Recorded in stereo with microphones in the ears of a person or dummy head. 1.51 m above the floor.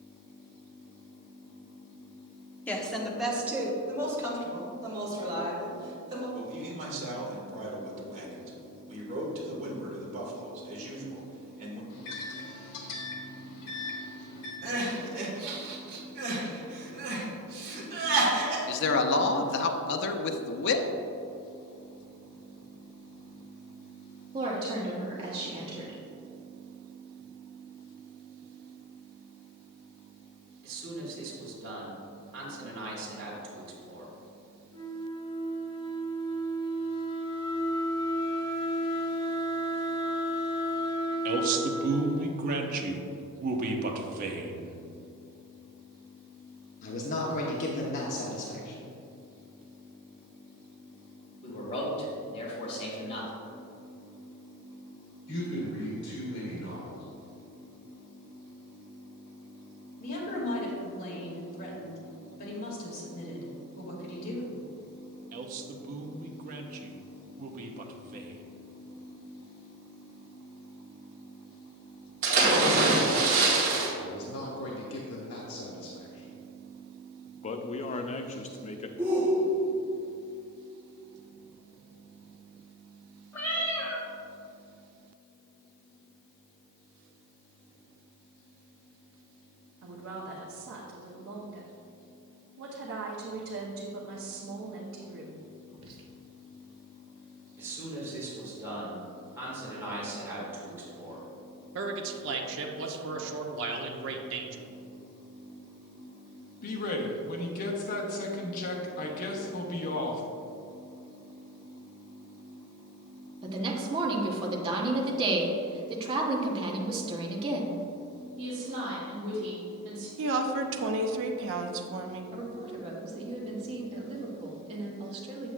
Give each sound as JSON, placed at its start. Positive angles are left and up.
{"t": 2.7, "sound": "a woman speaking", "side_deg": 10, "distance_m": 1.0}
{"t": 6.3, "sound": "a man speaking", "side_deg": -40, "distance_m": 2.0}
{"t": 11.9, "sound": "a microwave", "side_deg": 65, "distance_m": 0.9}
{"t": 14.6, "sound": "crying", "side_deg": -55, "distance_m": 1.9}
{"t": 18.7, "sound": "a man speaking", "side_deg": 65, "distance_m": 0.7}
{"t": 24.3, "sound": "a woman speaking", "side_deg": -30, "distance_m": 0.9}
{"t": 30.6, "sound": "a man speaking", "side_deg": -75, "distance_m": 2.0}
{"t": 34.7, "sound": "a flute", "side_deg": 30, "distance_m": 0.8}
{"t": 41.2, "sound": "a man speaking", "side_deg": -45, "distance_m": 1.0}
{"t": 46.8, "sound": "a man speaking", "side_deg": 45, "distance_m": 1.0}
{"t": 51.4, "sound": "a man speaking", "side_deg": 35, "distance_m": 2.5}
{"t": 55.3, "sound": "a man speaking", "side_deg": 65, "distance_m": 2.0}
{"t": 60.0, "sound": "a woman speaking", "side_deg": 50, "distance_m": 2.5}
{"t": 65.3, "sound": "a man speaking", "side_deg": -45, "distance_m": 0.9}
{"t": 72.2, "sound": "a splash", "side_deg": -45, "distance_m": 1.7}
{"t": 74.0, "sound": "a man speaking", "side_deg": 70, "distance_m": 0.9}
{"t": 77.4, "sound": "a man speaking", "side_deg": 35, "distance_m": 0.5}
{"t": 79.0, "sound": "a shout", "side_deg": -15, "distance_m": 1.0}
{"t": 83.3, "sound": "a cat meowing", "side_deg": 10, "distance_m": 1.4}
{"t": 89.8, "sound": "a woman speaking", "side_deg": -80, "distance_m": 1.0}
{"t": 95.7, "sound": "whispering", "side_deg": -30, "distance_m": 0.9}
{"t": 97.6, "sound": "a man speaking", "side_deg": -15, "distance_m": 2.0}
{"t": 101.8, "sound": "a man speaking", "side_deg": -65, "distance_m": 0.9}
{"t": 106.6, "sound": "a man speaking", "side_deg": 55, "distance_m": 1.0}
{"t": 113.4, "sound": "a woman speaking", "side_deg": -25, "distance_m": 1.1}
{"t": 118.4, "sound": "a woman speaking", "side_deg": -35, "distance_m": 2.5}
{"t": 120.2, "sound": "a woman speaking", "side_deg": -75, "distance_m": 0.8}
{"t": 122.3, "sound": "a woman speaking", "side_deg": -30, "distance_m": 1.4}